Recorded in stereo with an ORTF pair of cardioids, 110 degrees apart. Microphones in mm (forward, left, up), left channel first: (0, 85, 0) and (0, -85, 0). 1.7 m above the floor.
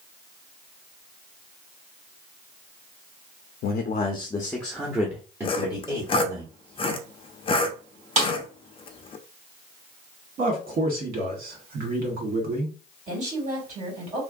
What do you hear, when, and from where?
3.6 s a man speaking: 70° left, 0.6 m; by 6.4 s 20° right, 1.9 m
5.4 s sawing: 30° left, 0.6 m
8.2 s a snare drum: 45° right, 2.5 m
10.4 s a man speaking: 60° right, 1.7 m
13.1 s a woman speaking: 45° right, 2.5 m